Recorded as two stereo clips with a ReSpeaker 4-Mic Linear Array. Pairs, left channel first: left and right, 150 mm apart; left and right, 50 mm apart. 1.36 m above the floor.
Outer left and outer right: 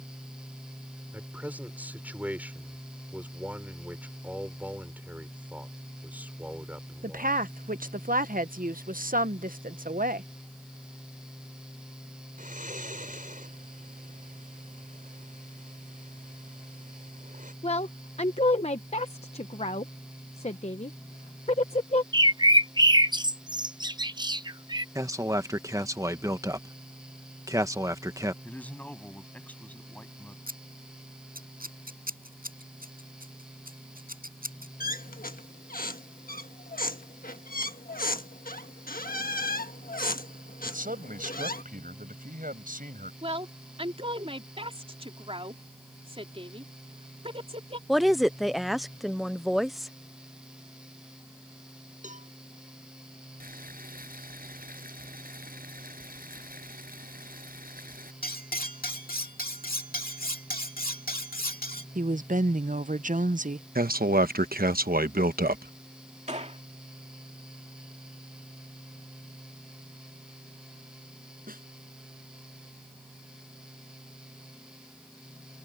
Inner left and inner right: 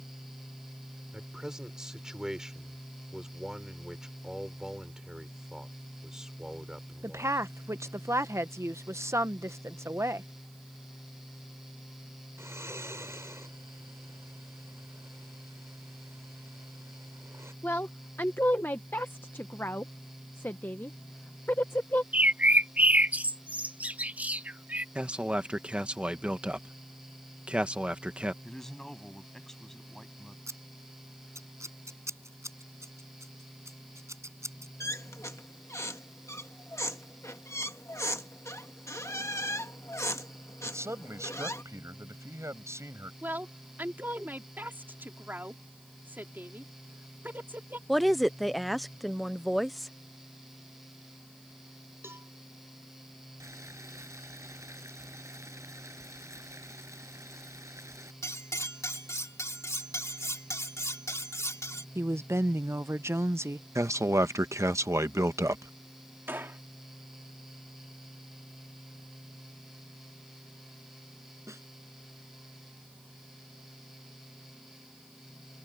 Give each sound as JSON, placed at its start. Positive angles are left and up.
{"t": 1.1, "sound": "a man speaking", "side_deg": -10}
{"t": 7.0, "sound": "a woman speaking", "side_deg": -70}
{"t": 12.4, "sound": "snoring", "side_deg": -65}
{"t": 17.6, "sound": "a woman speaking", "side_deg": 45}
{"t": 22.1, "sound": "a bird", "side_deg": -30}
{"t": 24.9, "sound": "a man speaking", "side_deg": -20}
{"t": 28.4, "sound": "a man speaking", "side_deg": 10}
{"t": 30.5, "sound": "scissors", "side_deg": -75}
{"t": 34.8, "sound": "a squeak", "side_deg": 75}
{"t": 40.6, "sound": "a man speaking", "side_deg": -70}
{"t": 43.2, "sound": "a woman speaking", "side_deg": -40}
{"t": 47.9, "sound": "a woman speaking", "side_deg": 0}
{"t": 52.0, "sound": "a cowbell", "side_deg": -55}
{"t": 53.4, "sound": "boiling", "side_deg": -70}
{"t": 58.2, "sound": "cutlery clinking", "side_deg": 75}
{"t": 62.0, "sound": "a woman speaking", "side_deg": -60}
{"t": 63.8, "sound": "a man speaking", "side_deg": -75}
{"t": 66.3, "sound": "a gunshot", "side_deg": -50}
{"t": 71.5, "sound": "a snare drum", "side_deg": -70}